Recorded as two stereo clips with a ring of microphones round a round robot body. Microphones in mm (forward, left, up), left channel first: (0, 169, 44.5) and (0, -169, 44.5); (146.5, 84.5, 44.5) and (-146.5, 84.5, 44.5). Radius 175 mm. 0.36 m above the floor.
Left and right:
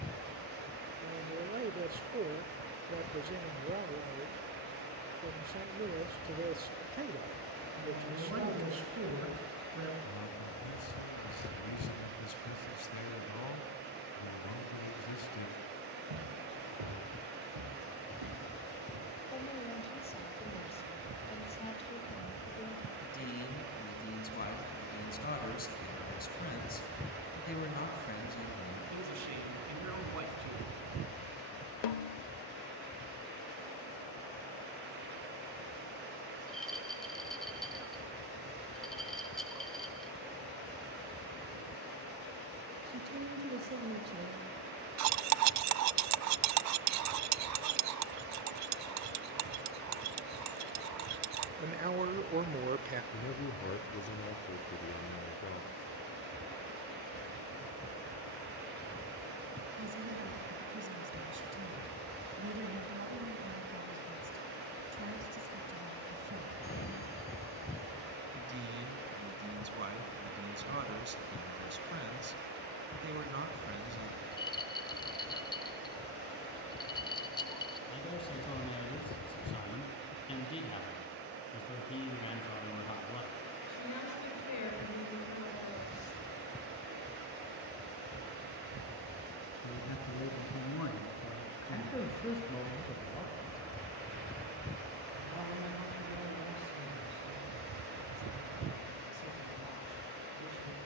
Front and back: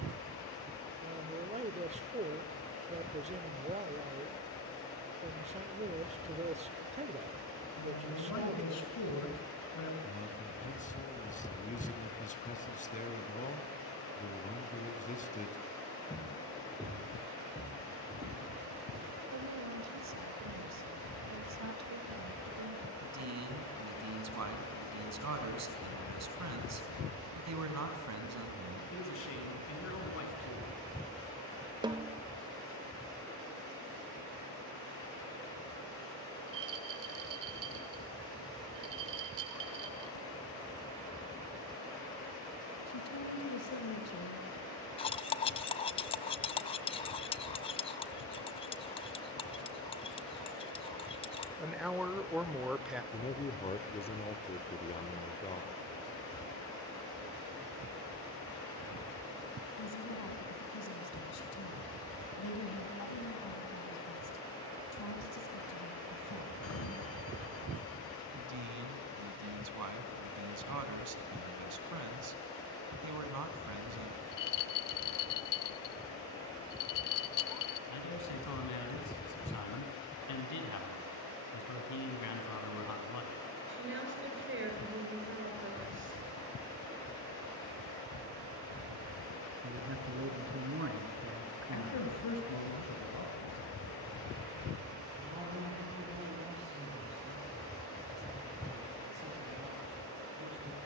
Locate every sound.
1.0 s a man speaking: 130° right, 1.1 m
7.8 s a man speaking: 40° right, 5.5 m
10.0 s a man speaking: 65° left, 3.5 m
16.1 s footsteps: 80° right, 4.5 m; by 19.2 s 125° right, 7 m
19.3 s a woman speaking: 160° left, 2.5 m
23.0 s a man speaking: 155° left, 4 m
28.9 s a man speaking: 50° right, 5 m
31.8 s a snare drum: 105° left, 0.7 m
36.4 s a rattle: straight behind, 3 m
42.9 s a woman speaking: 30° right, 1.9 m
45.0 s cutlery clinking: 70° right, 0.6 m
51.6 s a man speaking: 95° right, 0.8 m
53.1 s a man speaking: 60° left, 1.2 m
59.8 s a woman speaking: 35° right, 3.5 m
66.6 s a sliding door: 35° left, 2.5 m
68.3 s a man speaking: 150° right, 3 m
74.2 s a rattle: 10° left, 1.0 m
77.9 s a man speaking: 15° left, 3 m
83.7 s a woman speaking: 130° left, 6.5 m
89.6 s a man speaking: 135° left, 5.5 m
91.7 s a man speaking: 10° left, 6 m
95.2 s a woman speaking: 110° right, 8 m